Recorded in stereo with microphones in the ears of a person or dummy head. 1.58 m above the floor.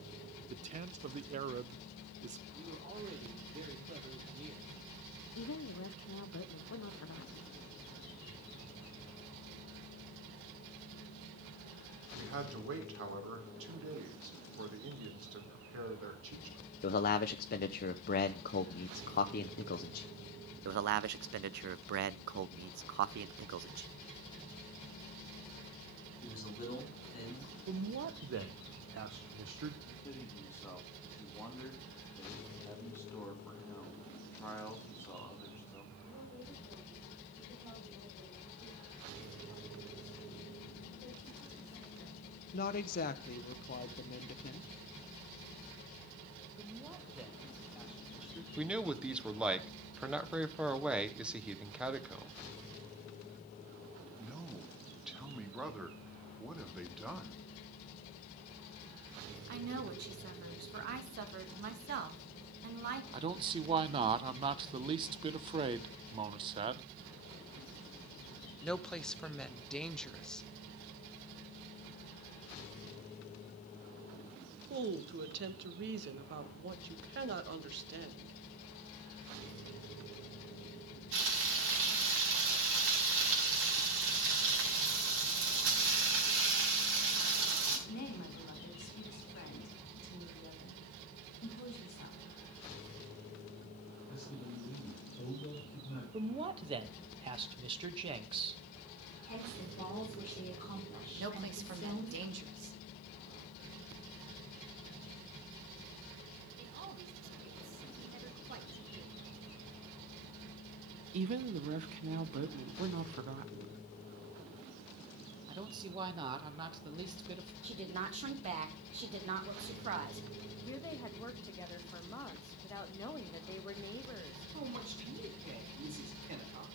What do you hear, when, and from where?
0.5 s a man speaking: 35° right (ahead or behind), 0.6 m
2.5 s a man speaking: 40° right (ahead or behind), 2 m
5.3 s a woman speaking: 80° left, 0.9 m
12.1 s a man speaking: 80° right, 4 m
16.8 s a man speaking: 45° left (ahead or behind), 0.7 m
20.6 s a man speaking: 55° right (ahead or behind), 0.6 m
26.2 s a man speaking: 50° left (ahead or behind), 4.5 m
27.7 s a man speaking: 70° right (ahead or behind), 1.0 m
29.9 s a man speaking: 15° left (ahead or behind), 2.5 m
36.0 s a woman speaking: 5° left (ahead or behind), 6.5 m
42.5 s a woman speaking: 50° left (ahead or behind), 0.8 m
46.6 s a man speaking: 5° right (ahead or behind), 1.2 m
48.6 s a man speaking: 5° right (ahead or behind), 1.1 m
54.2 s a man speaking: centre (ahead or behind), 1.7 m
59.5 s a woman speaking: 50° right (ahead or behind), 2 m
63.1 s a man speaking: 30° right (ahead or behind), 0.8 m
68.6 s a woman speaking: centre (ahead or behind), 0.7 m
74.7 s a woman speaking: 60° right (ahead or behind), 1.4 m
81.1 s frying: 70° right (ahead or behind), 4.5 m
87.9 s a woman speaking: 60° left (ahead or behind), 3 m
94.1 s a man speaking: 35° left (ahead or behind), 7 m
96.1 s a man speaking: 30° right (ahead or behind), 1.5 m
99.2 s a woman speaking: 45° left (ahead or behind), 6 m
101.2 s a woman speaking: 70° right (ahead or behind), 2.5 m
106.6 s a woman speaking: 55° right (ahead or behind), 2.5 m
111.1 s a woman speaking: 40° right (ahead or behind), 0.8 m
115.5 s a man speaking: 25° right (ahead or behind), 1.3 m
117.6 s a woman speaking: 35° right (ahead or behind), 2 m
120.6 s a woman speaking: 20° left (ahead or behind), 1.6 m
124.5 s a man speaking: 40° right (ahead or behind), 3.5 m